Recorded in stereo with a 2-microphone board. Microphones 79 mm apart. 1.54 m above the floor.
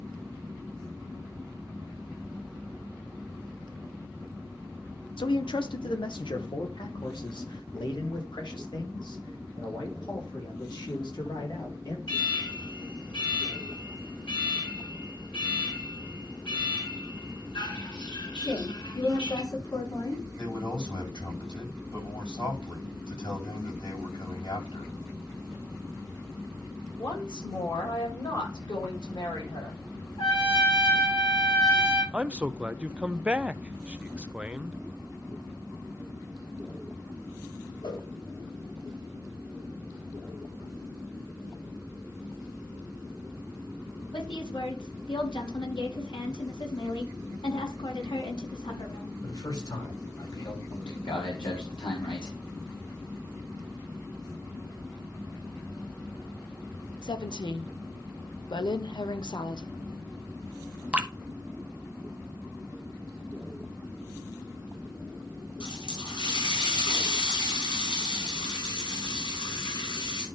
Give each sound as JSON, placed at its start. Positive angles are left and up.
{"t": 5.2, "sound": "a man speaking", "side_deg": 85, "distance_m": 1.0}
{"t": 12.1, "sound": "an alarm", "side_deg": 80, "distance_m": 6.5}
{"t": 18.4, "sound": "a woman speaking", "side_deg": 50, "distance_m": 5.0}
{"t": 20.4, "sound": "a man speaking", "side_deg": 75, "distance_m": 8.5}
{"t": 27.0, "sound": "a woman speaking", "side_deg": 65, "distance_m": 6.0}
{"t": 30.2, "sound": "a trumpet", "side_deg": 70, "distance_m": 3.0}
{"t": 32.1, "sound": "a man speaking", "side_deg": -15, "distance_m": 0.5}
{"t": 37.8, "sound": "a whoosh", "side_deg": 70, "distance_m": 7.0}
{"t": 44.1, "sound": "a woman speaking", "side_deg": 80, "distance_m": 3.5}
{"t": 49.2, "sound": "a man speaking", "side_deg": 60, "distance_m": 6.0}
{"t": 50.7, "sound": "a man speaking", "side_deg": 80, "distance_m": 3.5}
{"t": 57.0, "sound": "a woman speaking", "side_deg": 70, "distance_m": 1.0}
{"t": 60.9, "sound": "dripping", "side_deg": -15, "distance_m": 0.8}
{"t": 65.6, "sound": "a running tap", "side_deg": 80, "distance_m": 5.0}